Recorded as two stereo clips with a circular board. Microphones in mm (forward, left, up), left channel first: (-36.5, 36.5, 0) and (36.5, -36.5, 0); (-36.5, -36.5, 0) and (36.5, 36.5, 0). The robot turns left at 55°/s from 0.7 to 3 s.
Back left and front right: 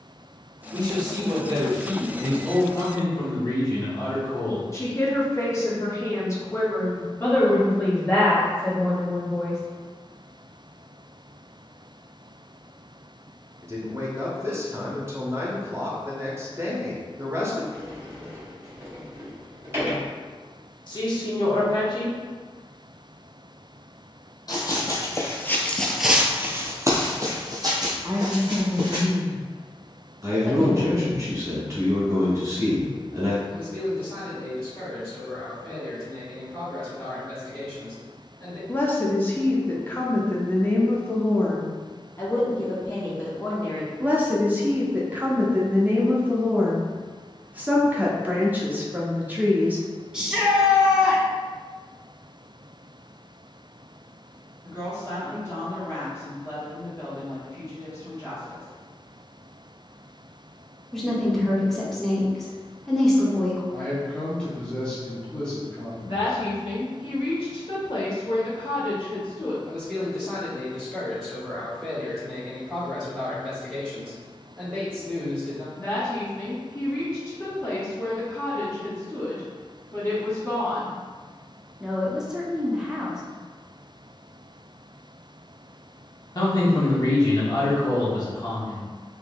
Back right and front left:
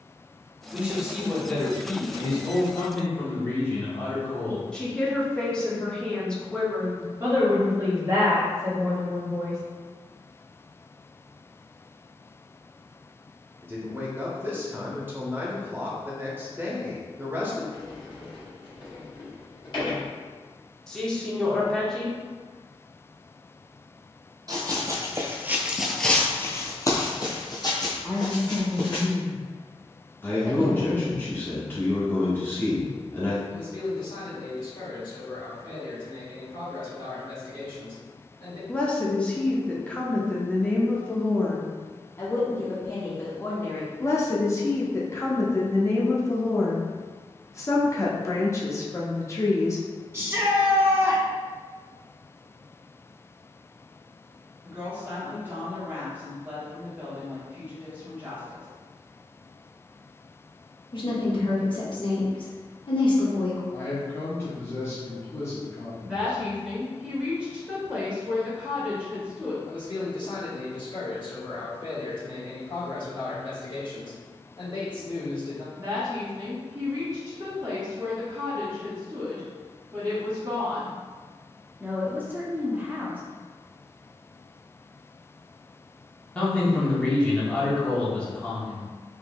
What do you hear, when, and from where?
0.7 s a man speaking: 20° right, 1.0 m; by 2.6 s 125° right, 1.0 m
2.8 s a man speaking: straight behind, 1.4 m; by 4.6 s 170° left, 1.4 m
4.7 s a woman speaking: 150° left, 0.8 m
7.2 s a woman speaking: 85° left, 1.1 m
13.6 s a man speaking: 5° right, 0.8 m
17.7 s a sliding door: 110° right, 1.7 m
20.9 s a man speaking: 145° left, 1.0 m
24.5 s running footsteps: 90° left, 1.0 m; by 29.0 s 90° right, 1.9 m
28.0 s a woman speaking: 85° right, 0.9 m
30.2 s a man speaking: 80° right, 1.0 m
33.5 s a man speaking: 150° right, 2.0 m
38.7 s a woman speaking: 165° left, 0.6 m
42.2 s a woman speaking: straight behind, 0.7 m
44.0 s a woman speaking: 105° right, 0.7 m
50.1 s a shout: 25° left, 0.6 m
54.6 s a woman speaking: 100° left, 1.4 m
60.9 s a woman speaking: 140° right, 1.1 m
63.7 s a man speaking: 155° right, 0.8 m
66.0 s a woman speaking: 125° left, 1.8 m
69.7 s a man speaking: 140° right, 2.0 m
75.8 s a woman speaking: 85° left, 0.8 m
81.8 s a woman speaking: 25° left, 0.7 m
86.3 s a man speaking: 150° left, 1.1 m